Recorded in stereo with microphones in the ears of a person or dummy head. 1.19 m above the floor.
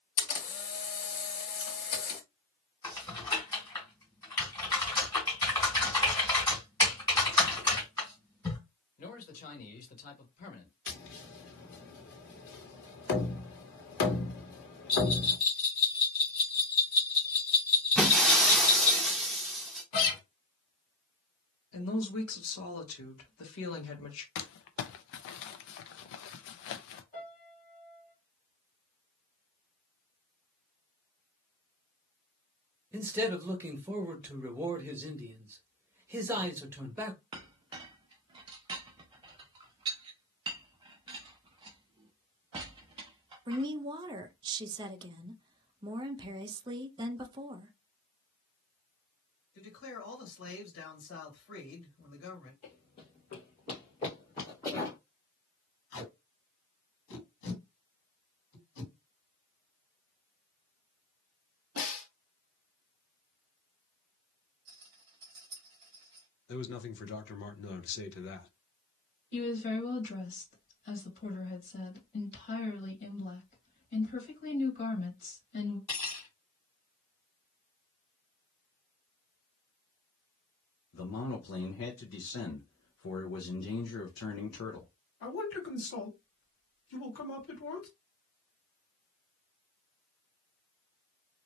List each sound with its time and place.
0.2 s a camera shutter: 55° left (ahead or behind), 1.8 m
2.8 s typing on a keyboard: 20° left (ahead or behind), 1.4 m
9.0 s a man speaking: 50° left (ahead or behind), 1.4 m
10.9 s tapping: 65° left (ahead or behind), 1.6 m
14.9 s a bell: 45° left (ahead or behind), 1.4 m
18.0 s breaking glass: centre (ahead or behind), 0.7 m
19.9 s a guitar: 55° left (ahead or behind), 2 m
21.7 s a woman speaking: 75° left (ahead or behind), 1.4 m
24.4 s crumpling: 65° left (ahead or behind), 0.6 m
27.1 s a piano: 65° left (ahead or behind), 1.5 m
32.9 s a man speaking: 10° right (ahead or behind), 1.0 m
37.3 s a clink: 25° right (ahead or behind), 0.5 m
43.5 s a woman speaking: 20° right (ahead or behind), 0.5 m
49.5 s a man speaking: 65° left (ahead or behind), 2.0 m
52.6 s running footsteps: 40° left (ahead or behind), 1.6 m; by 55.0 s 10° left (ahead or behind), 1.4 m
55.9 s tape being pulled: 70° left (ahead or behind), 2 m
61.8 s a snare drum: 80° left, 1.3 m
64.7 s a rattle: 20° right (ahead or behind), 0.6 m
66.5 s a man speaking: 65° left (ahead or behind), 0.9 m
69.3 s a woman speaking: 50° left (ahead or behind), 1.6 m
75.9 s cutlery clinking: 35° left (ahead or behind), 1.6 m
80.9 s a man speaking: 75° left (ahead or behind), 1.0 m
85.2 s a man speaking: 65° left (ahead or behind), 1.6 m